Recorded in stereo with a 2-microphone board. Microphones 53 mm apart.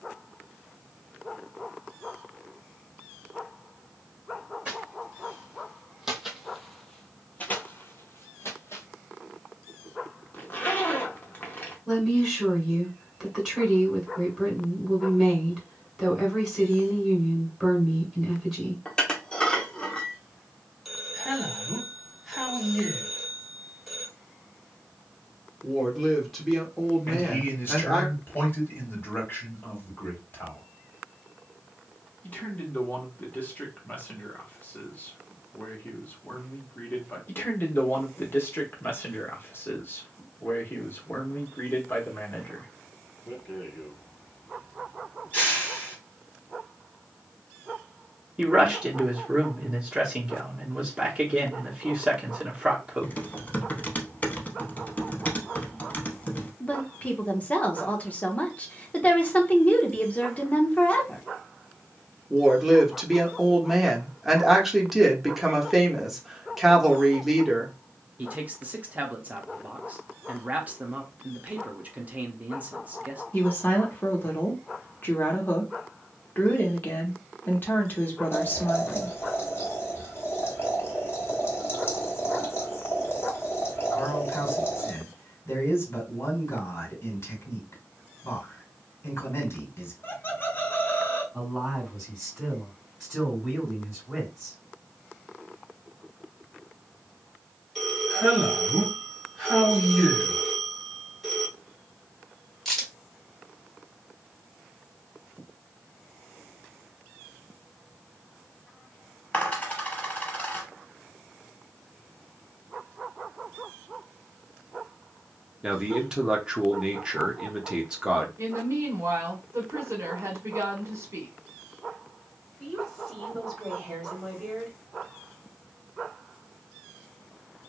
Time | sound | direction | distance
4.7 | footsteps | 20° right (ahead or behind) | 1.6 m
10.3 | a zipper | 40° left (ahead or behind) | 0.8 m
11.9 | a woman speaking | 10° right (ahead or behind) | 2 m
18.9 | dishes clattering | 20° left (ahead or behind) | 0.6 m
20.9 | a man speaking | centre (ahead or behind) | 0.9 m
25.6 | a woman speaking | 5° left (ahead or behind) | 1.1 m
27.1 | a man speaking | 45° left (ahead or behind) | 1.8 m
32.2 | a man speaking | 35° left (ahead or behind) | 1.2 m
37.3 | a man speaking | 45° left (ahead or behind) | 1.0 m
43.3 | a rattle | 30° left (ahead or behind) | 1.3 m
48.4 | a man speaking | 15° right (ahead or behind) | 1.0 m
53.0 | typing on a keyboard | 30° left (ahead or behind) | 0.6 m
56.6 | a woman speaking | 30° left (ahead or behind) | 0.8 m
62.3 | a woman speaking | 5° right (ahead or behind) | 0.8 m
68.2 | a man speaking | 30° right (ahead or behind) | 0.7 m
73.3 | a woman speaking | 40° left (ahead or behind) | 1.0 m
78.3 | boiling | 50° left (ahead or behind) | 1.6 m
83.9 | a man speaking | 55° left (ahead or behind) | 1.8 m
90.0 | laughter | 45° left (ahead or behind) | 0.9 m
91.3 | a man speaking | 10° right (ahead or behind) | 2 m
97.8 | a man speaking | centre (ahead or behind) | 0.9 m
102.7 | a crack | 5° left (ahead or behind) | 1.6 m
109.3 | a dropped coin | 30° left (ahead or behind) | 1.1 m
115.6 | a man speaking | 15° right (ahead or behind) | 0.7 m
118.4 | a woman speaking | 60° right (ahead or behind) | 1.3 m
122.6 | a woman speaking | 5° left (ahead or behind) | 1.8 m